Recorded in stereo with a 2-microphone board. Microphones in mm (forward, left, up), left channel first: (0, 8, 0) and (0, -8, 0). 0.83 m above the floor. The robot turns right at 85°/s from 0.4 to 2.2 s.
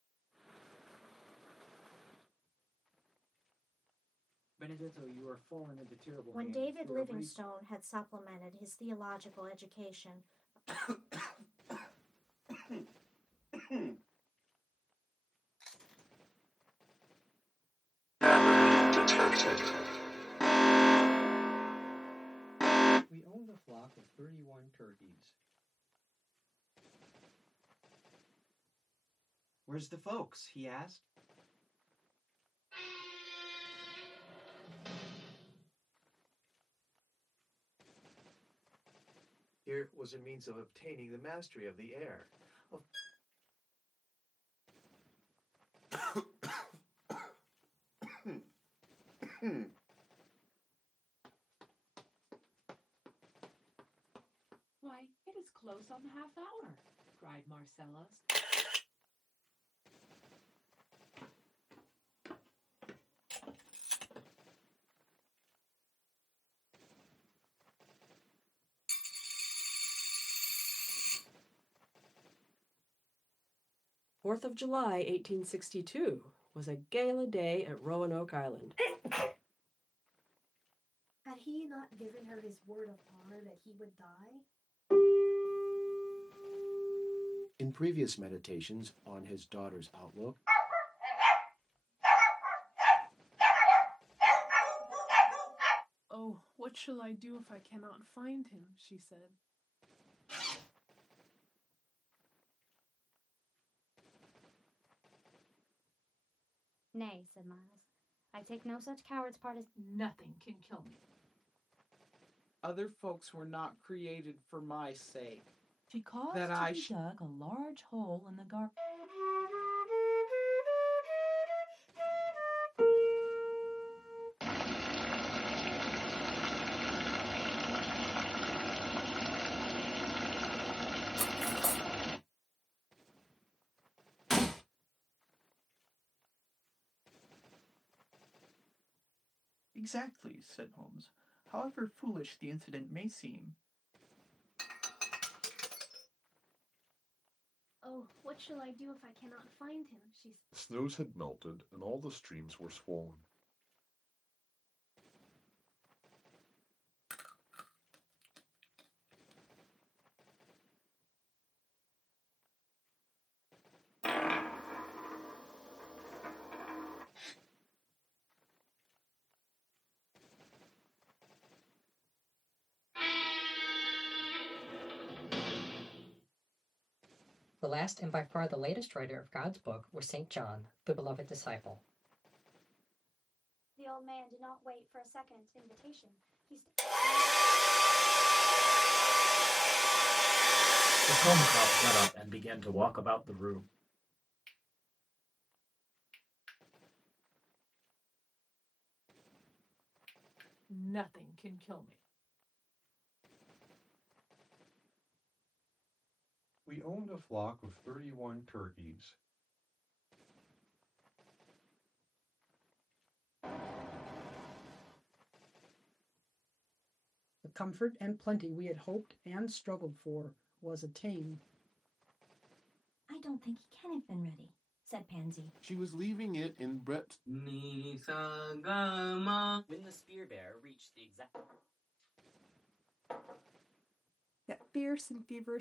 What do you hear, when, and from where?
4.6 s a man speaking: 50° left (ahead or behind), 1.7 m
6.3 s a woman speaking: 35° right (ahead or behind), 0.6 m
10.7 s a cough: 55° left (ahead or behind), 1.8 m
15.6 s chewing: 70° left (ahead or behind), 0.8 m
18.2 s an alarm: 55° left (ahead or behind), 0.9 m
23.1 s a man speaking: 70° left (ahead or behind), 1.7 m
29.7 s a man speaking: 50° left (ahead or behind), 1.3 m
32.7 s a squeak: 75° left (ahead or behind), 2 m
39.7 s a man speaking: 20° left (ahead or behind), 1.3 m
42.9 s a violin: 10° right (ahead or behind), 0.8 m
45.9 s a cough: 25° right (ahead or behind), 0.5 m
51.2 s running footsteps: 65° left (ahead or behind), 2.0 m; by 54.6 s 15° left (ahead or behind), 1.1 m
54.8 s a woman speaking: 80° left, 1.6 m
58.3 s a camera shutter: 45° right (ahead or behind), 0.6 m
61.2 s footsteps: 20° right (ahead or behind), 0.8 m; by 64.3 s 55° left (ahead or behind), 1.5 m
63.3 s a camera shutter: 55° left (ahead or behind), 1.3 m
68.9 s a dropped coin: 25° right (ahead or behind), 0.9 m
74.2 s a woman speaking: 15° right (ahead or behind), 0.5 m
78.8 s a sneeze: 25° left (ahead or behind), 0.7 m
81.2 s a woman speaking: 5° right (ahead or behind), 1.6 m
84.9 s a piano: 50° left (ahead or behind), 1.3 m
87.6 s a man speaking: centre (ahead or behind), 0.5 m
90.5 s a dog barking: 70° left (ahead or behind), 2 m
96.1 s a woman speaking: 10° left (ahead or behind), 0.5 m
100.3 s a zipper: 60° left (ahead or behind), 1.7 m
106.9 s a woman speaking: 50° right (ahead or behind), 0.6 m
109.8 s a woman speaking: 60° left (ahead or behind), 2 m
112.6 s a woman speaking: 30° left (ahead or behind), 0.8 m
115.9 s a woman speaking: 60° right (ahead or behind), 0.6 m
118.8 s a flute: 50° right (ahead or behind), 0.5 m
122.8 s a piano: 45° right (ahead or behind), 0.9 m
124.4 s boiling: 65° right (ahead or behind), 0.6 m
131.2 s cutlery clinking: centre (ahead or behind), 1.0 m
134.3 s a gunshot: 25° left (ahead or behind), 0.6 m
139.8 s a man speaking: 40° right (ahead or behind), 0.7 m
144.6 s breaking glass: 60° left (ahead or behind), 1.9 m
147.8 s a woman speaking: 45° left (ahead or behind), 1.3 m
150.5 s a man speaking: 50° right (ahead or behind), 0.5 m
157.1 s chewing: 15° right (ahead or behind), 0.7 m
164.0 s a dropped coin: 80° left, 0.6 m
167.2 s a gasp: 60° left (ahead or behind), 1.9 m
172.9 s a squeak: 40° left (ahead or behind), 0.9 m
177.6 s a man speaking: 40° right (ahead or behind), 0.7 m
183.8 s a woman speaking: 65° left (ahead or behind), 2 m
186.8 s a hair dryer: 5° left (ahead or behind), 0.9 m
191.1 s a man speaking: 50° left (ahead or behind), 2 m
194.5 s cutlery clinking: 65° left (ahead or behind), 1.0 m
200.7 s a woman speaking: 20° left (ahead or behind), 1.3 m
206.7 s a man speaking: 65° left (ahead or behind), 2 m
213.4 s an explosion: 50° left (ahead or behind), 1.6 m
217.4 s a woman speaking: 40° left (ahead or behind), 0.7 m
223.1 s a woman speaking: 75° left (ahead or behind), 1.8 m
225.6 s a man speaking: 20° left (ahead or behind), 0.6 m
227.3 s singing: 50° left (ahead or behind), 1.8 m
229.7 s a man speaking: 60° left (ahead or behind), 2 m
231.3 s a clink: 65° left (ahead or behind), 1.3 m
234.5 s a woman speaking: 15° left (ahead or behind), 0.5 m